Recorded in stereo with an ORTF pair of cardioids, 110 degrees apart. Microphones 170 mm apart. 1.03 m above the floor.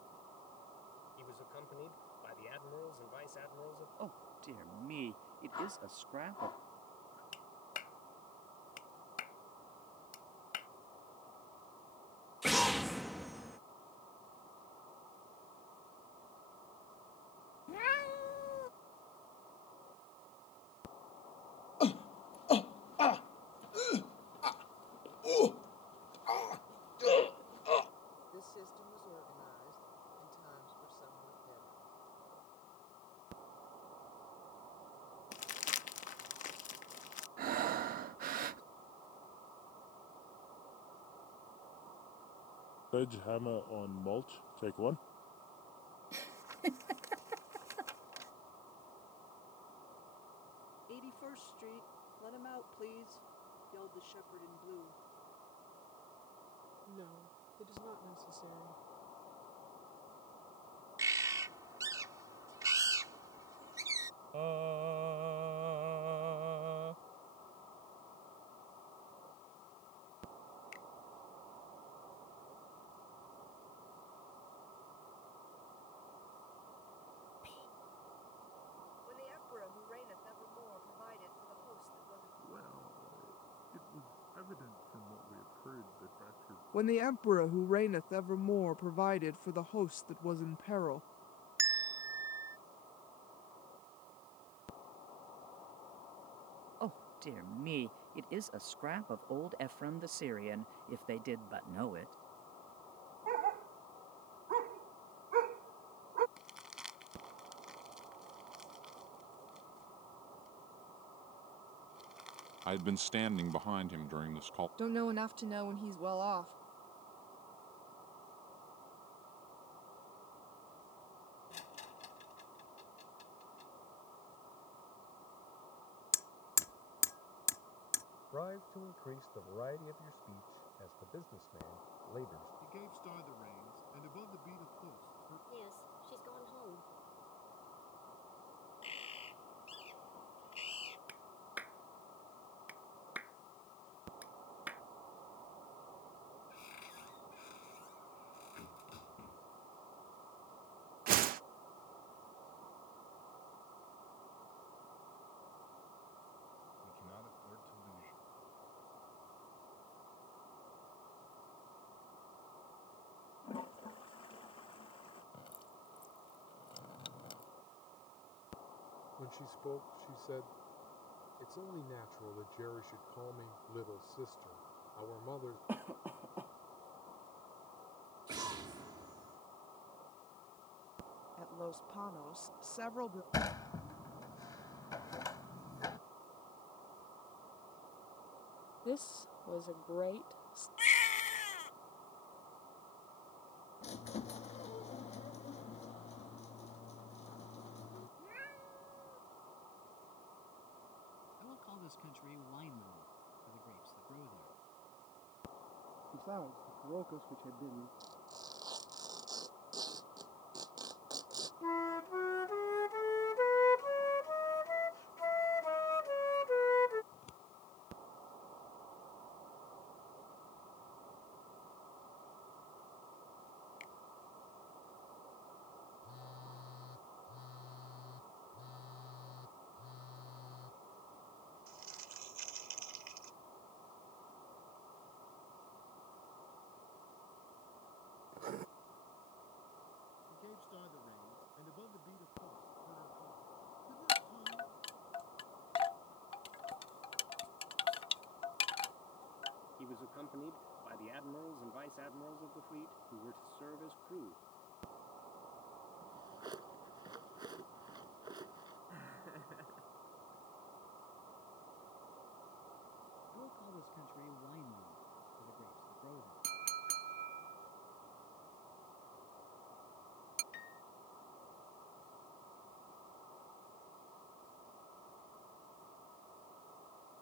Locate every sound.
1.2 s a man speaking: 65° left
4.0 s a man speaking: 50° right
5.5 s a whoosh: 25° left
7.3 s a clap: 55° left
12.4 s an explosion: straight ahead
17.7 s a cat meowing: 65° left
21.8 s a shout: 35° left
28.3 s a woman speaking: 25° left
35.3 s crumpling: 50° left
37.4 s breathing: 60° right
42.9 s hammering: 50° left
46.1 s a giggle: 20° right
50.9 s a woman speaking: 60° left
56.9 s a woman speaking: 30° right
61.0 s a bird: 20° right
64.3 s singing: 50° right
70.7 s a finger snap: 65° left
77.4 s whispering: 45° left
79.1 s a woman speaking: straight ahead
82.4 s a man speaking: 10° right
86.7 s a woman speaking: 55° left
91.6 s a bell: 15° right
96.8 s a man speaking: 60° right
103.3 s a dog barking: 65° right
106.4 s crumpling: 5° right
112.7 s a man speaking: 40° right
114.8 s a woman speaking: 30° right
121.5 s a rattle: 45° left
126.1 s hammering: 15° left
128.3 s a man speaking: 20° left
132.6 s a man speaking: 55° left
135.5 s a woman speaking: 40° left
138.8 s a bird: 35° left
141.1 s a clap: 10° right
146.5 s a cupboard door: 65° left
151.1 s a whoosh: 60° right
156.8 s a man speaking: 10° left
163.4 s a toilet flushing: 30° left
165.3 s dripping: 30° left
169.2 s a man speaking: 25° left
175.7 s a cough: 10° right
178.3 s an explosion: 25° right
181.4 s a woman speaking: 5° left
183.3 s a sliding door: 20° left
188.8 s a woman speaking: 25° left
190.8 s a baby crying: 45° left
193.8 s a squeak: 40° left
198.2 s a cat meowing: 10° right
201.4 s a man speaking: 50° left
206.1 s a man speaking: 25° right
208.0 s tearing paper: 25° right
211.6 s a flute: 20° left
217.1 s scissors: 40° left
223.8 s a finger snap: 55° left
226.0 s a phone buzzing: 70° left
231.7 s crumpling: 65° right
238.3 s writing: 60° right
240.3 s a man speaking: 40° left
244.1 s a chime: 35° left
249.8 s a man speaking: 10° right
256.0 s a drawer: 25° right
258.9 s laughter: 15° right
263.3 s a man speaking: 50° left
266.4 s a clink: 60° right
270.5 s a piano: 65° left